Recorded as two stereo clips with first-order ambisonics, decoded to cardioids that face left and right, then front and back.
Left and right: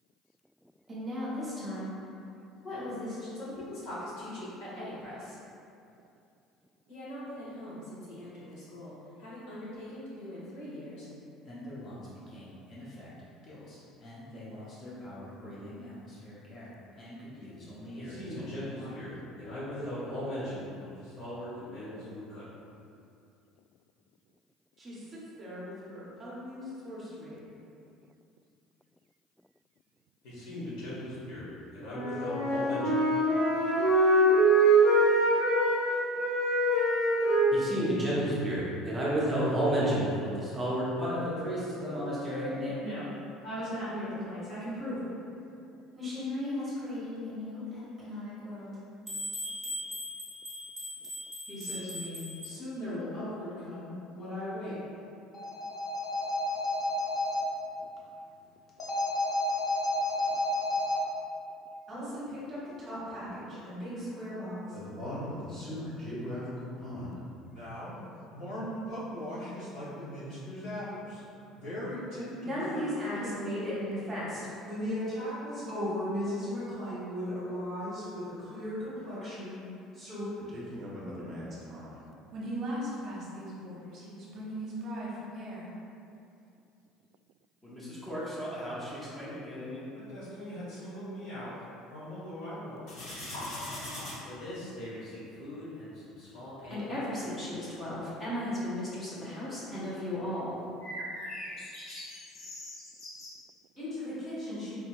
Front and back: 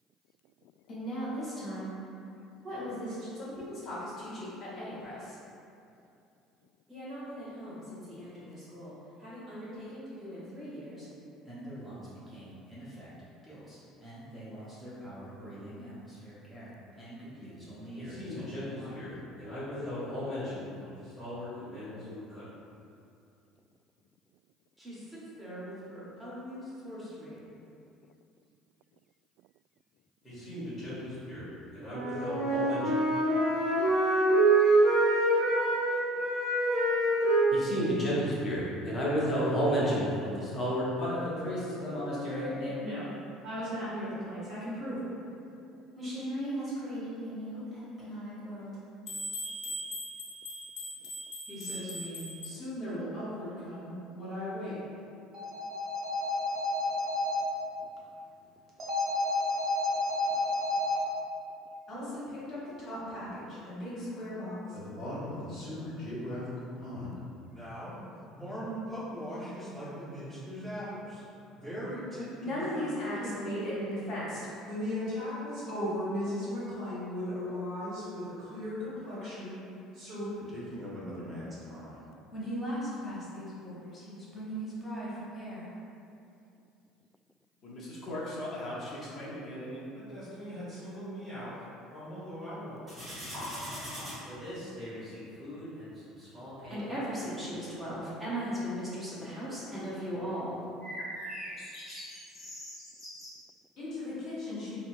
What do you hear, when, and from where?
0.9 s a woman speaking: 35° right, 0.9 m; by 3.2 s 140° left, 1.3 m
3.4 s a woman speaking: 60° left, 1.5 m
6.9 s a woman speaking: 105° left, 1.7 m
11.4 s a man speaking: 100° left, 0.6 m
18.0 s a man speaking: 80° left, 1.2 m
24.8 s a woman speaking: 105° right, 0.7 m
30.2 s a man speaking: 80° left, 1.4 m
31.9 s a flute: 135° left, 1.7 m
37.5 s a man speaking: 45° right, 0.6 m
41.0 s a man speaking: 10° right, 1.6 m
42.8 s a woman speaking: 115° left, 1.8 m
46.0 s a woman speaking: 135° right, 1.2 m
49.1 s a bell: 5° right, 0.8 m
51.5 s a woman speaking: 55° left, 1.8 m
55.3 s a phone ringing: 140° left, 0.6 m
61.9 s a woman speaking: 25° right, 1.3 m
64.7 s a man speaking: 40° left, 1.6 m
67.5 s a man speaking: 105° left, 1.8 m
72.4 s a woman speaking: 30° right, 1.1 m
74.6 s a woman speaking: 170° left, 1.7 m
80.4 s a man speaking: 125° right, 0.7 m
82.3 s a woman speaking: 65° right, 0.8 m
87.6 s a man speaking: 15° left, 0.7 m
89.9 s a man speaking: 85° left, 1.8 m
92.9 s cutlery clinking: 105° left, 1.5 m
94.2 s a man speaking: 110° left, 1.4 m
96.7 s a woman speaking: 125° left, 0.7 m
100.8 s a bird: 70° left, 1.3 m
103.8 s a woman speaking: 35° left, 1.5 m